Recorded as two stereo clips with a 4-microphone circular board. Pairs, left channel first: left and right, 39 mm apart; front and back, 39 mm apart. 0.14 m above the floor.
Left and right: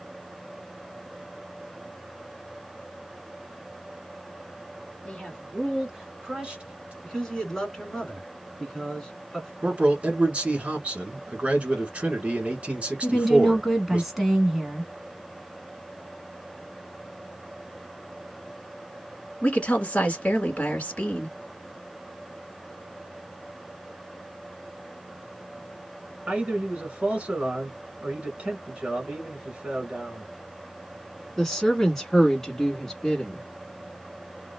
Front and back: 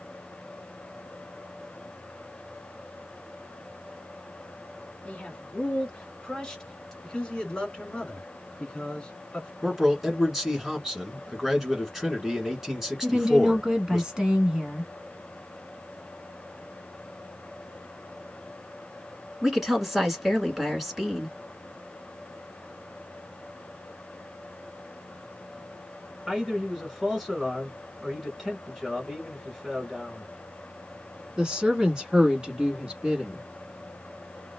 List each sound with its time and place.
5.0 s a man speaking: 30° left, 1.4 m; by 6.9 s 80° right, 1.4 m
7.0 s a man speaking: 15° left, 1.5 m
9.6 s a man speaking: 105° right, 1.2 m
13.0 s a woman speaking: 175° right, 1.0 m
19.4 s a woman speaking: 95° left, 1.2 m
26.3 s a man speaking: 100° right, 1.2 m
31.4 s a woman speaking: 150° left, 1.1 m